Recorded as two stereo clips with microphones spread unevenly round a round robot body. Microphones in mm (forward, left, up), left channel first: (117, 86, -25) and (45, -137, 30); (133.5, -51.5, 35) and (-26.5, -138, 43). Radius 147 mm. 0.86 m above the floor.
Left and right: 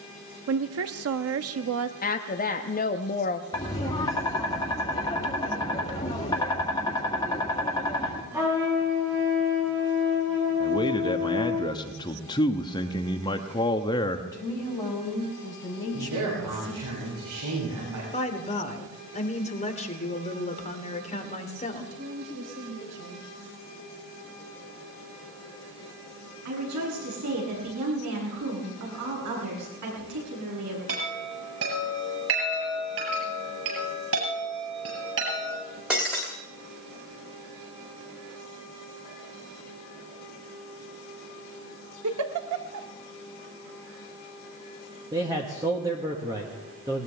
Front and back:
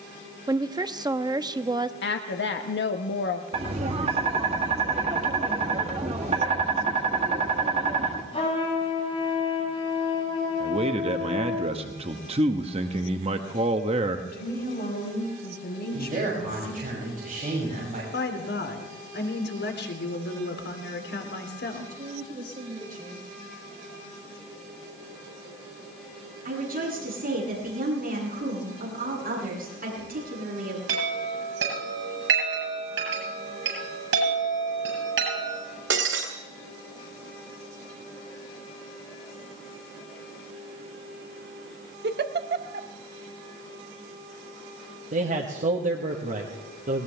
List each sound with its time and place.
0.5 s a woman speaking: 80° right, 1.1 m
2.0 s a woman speaking: 30° left, 0.9 m
3.5 s tapping: 145° left, 1.6 m
8.3 s a trumpet: 30° right, 8.5 m
10.6 s a man speaking: 145° left, 0.8 m
14.2 s a woman speaking: 5° right, 7.5 m
15.9 s a man speaking: 110° right, 7 m
18.1 s a woman speaking: 15° left, 3 m
21.7 s a woman speaking: 110° right, 4.5 m
26.4 s a woman speaking: 115° right, 9.5 m
30.9 s a chime: 145° right, 7 m
35.9 s breaking glass: 165° left, 2 m
42.0 s a giggle: 120° right, 1.2 m
45.1 s a man speaking: 165° left, 1.0 m